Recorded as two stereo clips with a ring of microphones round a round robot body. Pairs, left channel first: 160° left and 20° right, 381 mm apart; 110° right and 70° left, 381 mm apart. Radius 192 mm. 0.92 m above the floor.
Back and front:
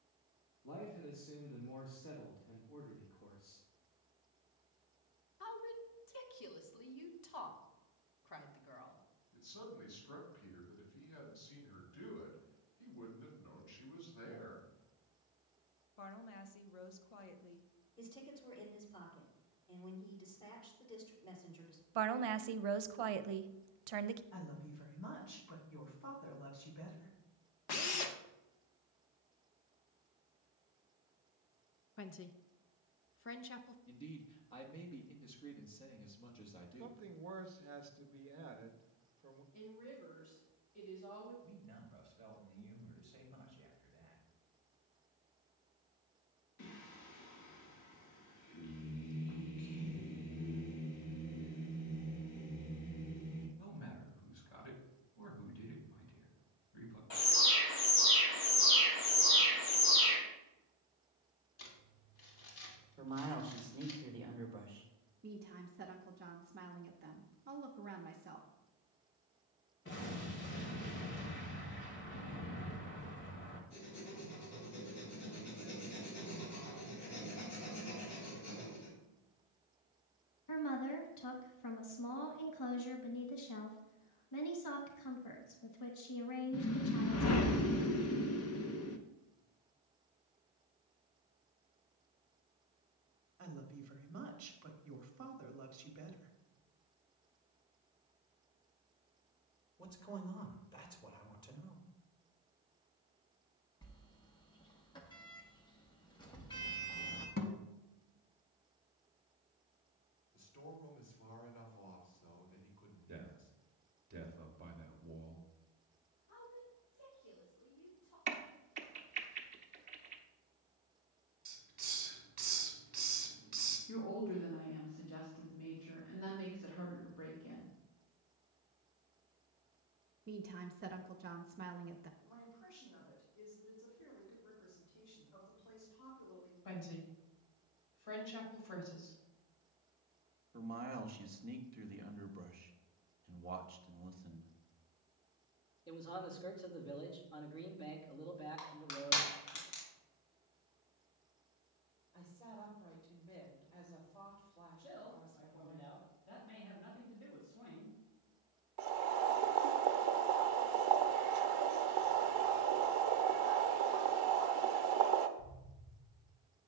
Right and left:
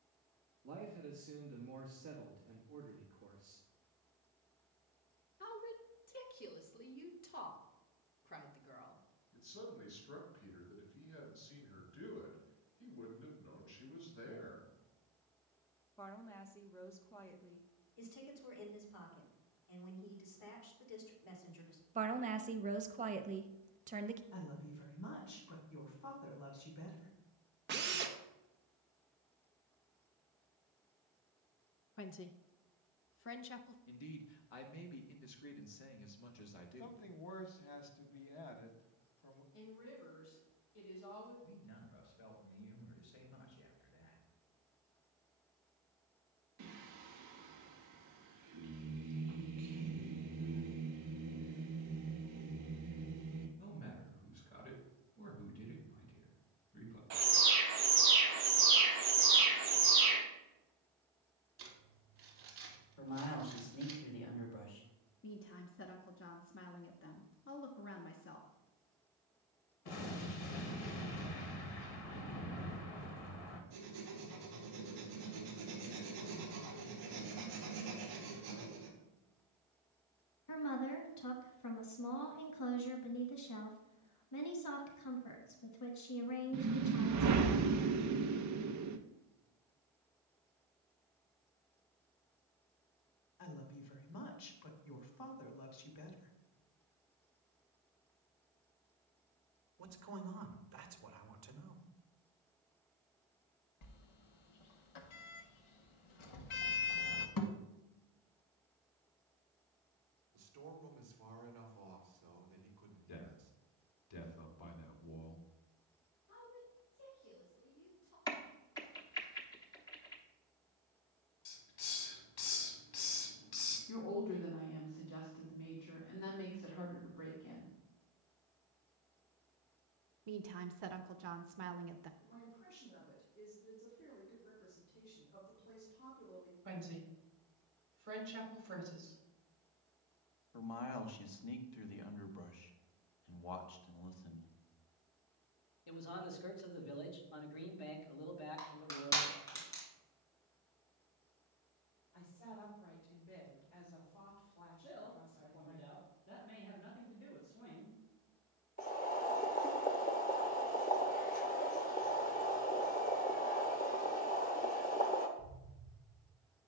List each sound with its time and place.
0.6 s a man speaking: 120° left, 1.4 m
5.4 s a woman speaking: 175° right, 1.5 m
9.3 s a man speaking: 170° right, 4.5 m
16.0 s a woman speaking: 165° left, 1.0 m
18.0 s a woman speaking: 125° right, 2.5 m
21.9 s a woman speaking: 5° right, 0.7 m
24.3 s a woman speaking: 160° right, 3.5 m
27.7 s a drill: 130° left, 1.0 m
32.0 s a woman speaking: 160° right, 0.6 m
33.9 s a man speaking: 125° right, 1.2 m
36.8 s a man speaking: 80° right, 1.2 m
39.5 s a woman speaking: 135° right, 3.5 m
41.4 s a man speaking: 95° right, 4 m
46.6 s singing: 110° left, 1.3 m
53.6 s a man speaking: straight behind, 4.5 m
57.1 s an alarm: 115° left, 5 m
61.6 s crumpling: 125° left, 2.5 m
63.0 s a man speaking: 100° right, 3 m
65.2 s a woman speaking: 75° right, 0.9 m
69.8 s an explosion: 140° right, 1.5 m
73.7 s writing: 105° left, 3 m
80.5 s a woman speaking: 160° right, 1.1 m
86.5 s a whoosh: 110° left, 0.8 m
93.4 s a woman speaking: 75° right, 1.7 m
99.8 s a man speaking: 80° left, 1.6 m
103.8 s a sliding door: 125° right, 1.0 m
107.4 s a thud: 140° right, 1.3 m
110.3 s a man speaking: 110° left, 3 m
113.1 s a man speaking: 90° right, 2 m
116.3 s a woman speaking: 165° right, 3 m
118.3 s a crack: 50° right, 0.9 m
121.5 s a hiss: 90° right, 2 m
123.9 s a woman speaking: 150° right, 1.6 m
130.3 s a woman speaking: 45° left, 0.7 m
132.2 s a woman speaking: straight behind, 2.5 m
136.7 s a woman speaking: 130° left, 4 m
140.5 s a man speaking: 90° right, 1.2 m
145.9 s a man speaking: 125° right, 1.8 m
148.6 s crushing: 165° left, 3 m
152.1 s a woman speaking: 125° right, 2.5 m
154.8 s a man speaking: 170° right, 2.5 m
158.8 s boiling: 45° right, 0.8 m
165.4 s an explosion: 170° left, 3.5 m